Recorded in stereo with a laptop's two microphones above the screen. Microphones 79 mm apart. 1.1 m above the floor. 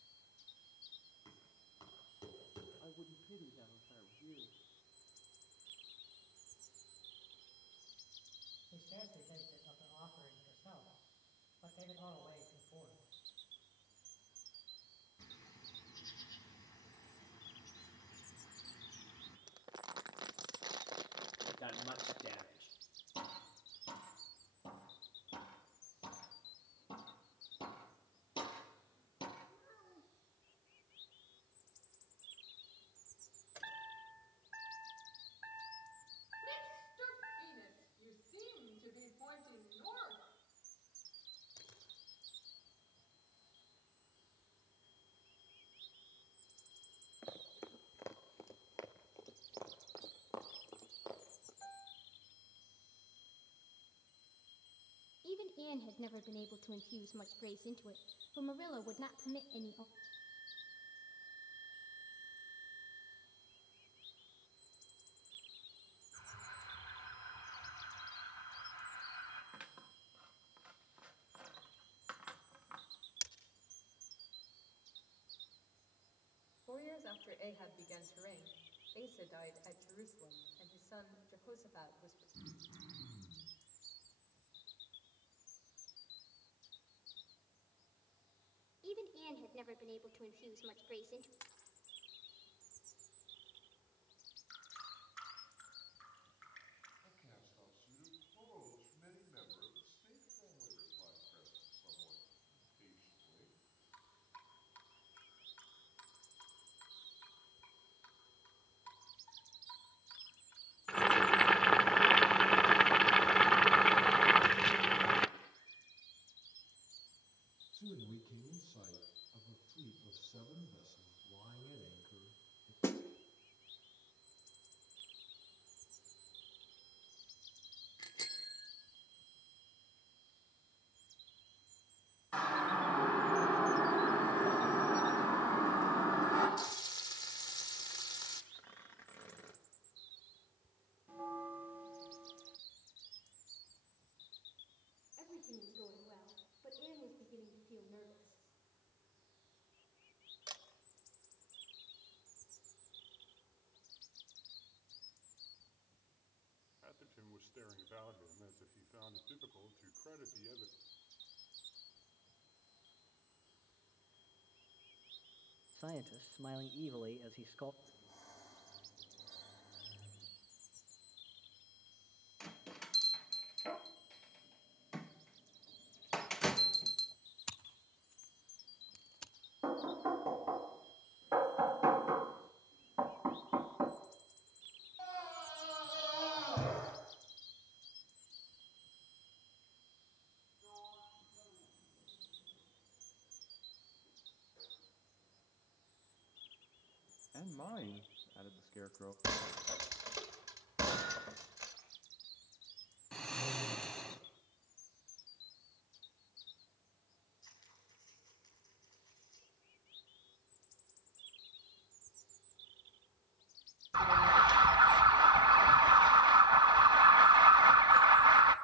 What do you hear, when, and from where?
1.2 s knocking: 65° left (ahead or behind), 8 m
2.8 s a woman speaking: 70° left (ahead or behind), 1.8 m
8.7 s a man speaking: 80° left, 4.5 m
15.2 s a bird: 50° left (ahead or behind), 4.5 m
19.5 s crumpling: 60° right (ahead or behind), 0.6 m
21.4 s a man speaking: 65° left (ahead or behind), 2.5 m
23.1 s tapping: 80° left, 5.5 m
29.5 s a child speaking: 40° left (ahead or behind), 7.5 m
33.5 s a chime: 20° right (ahead or behind), 3.5 m
36.4 s a shout: 70° left (ahead or behind), 4.5 m
41.6 s a finger snap: 55° left (ahead or behind), 6.5 m
47.2 s running footsteps: 25° left (ahead or behind), 1.1 m; by 51.5 s 45° left (ahead or behind), 3 m
51.6 s a piano: 40° left (ahead or behind), 1.2 m
55.2 s a woman speaking: 60° left (ahead or behind), 1.2 m
60.0 s a flute: 35° right (ahead or behind), 0.8 m
66.1 s an alarm: 50° left (ahead or behind), 5 m
69.5 s scissors: 15° right (ahead or behind), 1.5 m
73.2 s breaking glass: 40° left (ahead or behind), 1.2 m
76.7 s a woman speaking: 40° left (ahead or behind), 4.5 m
82.3 s throat clearing: 80° left, 7.5 m
88.8 s a woman speaking: 5° right (ahead or behind), 4.5 m
91.4 s a ringtone: 30° left (ahead or behind), 2 m
94.5 s a running tap: 10° left (ahead or behind), 9 m
97.0 s a man speaking: 20° left (ahead or behind), 6 m
103.9 s dripping: 25° left (ahead or behind), 4.5 m
110.9 s boiling: 5° left (ahead or behind), 0.8 m
115.4 s a bird: 75° left (ahead or behind), 8.5 m
117.7 s a man speaking: 60° left (ahead or behind), 8.5 m
122.8 s a snare drum: 35° left (ahead or behind), 0.9 m
128.0 s a bicycle bell: 65° left (ahead or behind), 2 m
132.3 s a siren: 15° left (ahead or behind), 6 m; by 136.5 s 40° left (ahead or behind), 6 m
136.6 s frying: 60° left (ahead or behind), 2 m
138.5 s tearing paper: 30° left (ahead or behind), 1.9 m
141.1 s a bell: 20° right (ahead or behind), 0.7 m
145.2 s a woman speaking: 25° left (ahead or behind), 4 m
150.5 s a camera shutter: 65° right (ahead or behind), 1.3 m
156.8 s a man speaking: 20° right (ahead or behind), 2.5 m
165.8 s a man speaking: 25° right (ahead or behind), 1.1 m
167.8 s breathing: 45° left (ahead or behind), 8 m
172.4 s a bell: 5° left (ahead or behind), 0.6 m
177.5 s scissors: 10° left (ahead or behind), 0.8 m
179.6 s knocking: 40° right (ahead or behind), 1.5 m
185.0 s a scream: 40° left (ahead or behind), 7.5 m
190.6 s a sliding door: 60° left (ahead or behind), 5 m
197.3 s a man speaking: 50° left (ahead or behind), 1.2 m
199.2 s breaking glass: 40° right (ahead or behind), 1.9 m
200.9 s hammering: 75° left (ahead or behind), 7.5 m
203.1 s snoring: 5° left (ahead or behind), 1.7 m
207.4 s scissors: 55° left (ahead or behind), 5.5 m
213.9 s an alarm: 65° right (ahead or behind), 1.0 m